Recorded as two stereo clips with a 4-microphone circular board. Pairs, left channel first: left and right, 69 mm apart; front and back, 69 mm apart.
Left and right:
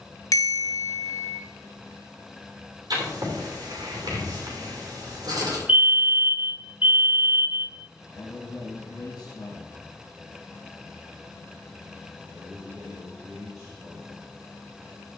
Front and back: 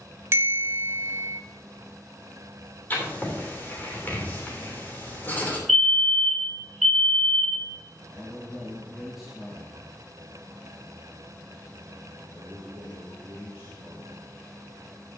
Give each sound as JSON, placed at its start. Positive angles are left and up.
{"t": 0.3, "sound": "a bell", "azimuth_deg": 125, "distance_m": 0.8}
{"t": 2.9, "sound": "writing", "azimuth_deg": -65, "distance_m": 3.0}
{"t": 5.7, "sound": "a fire alarm", "azimuth_deg": -90, "distance_m": 1.2}
{"t": 8.1, "sound": "a man speaking", "azimuth_deg": 95, "distance_m": 1.9}
{"t": 12.3, "sound": "a man speaking", "azimuth_deg": -125, "distance_m": 2.0}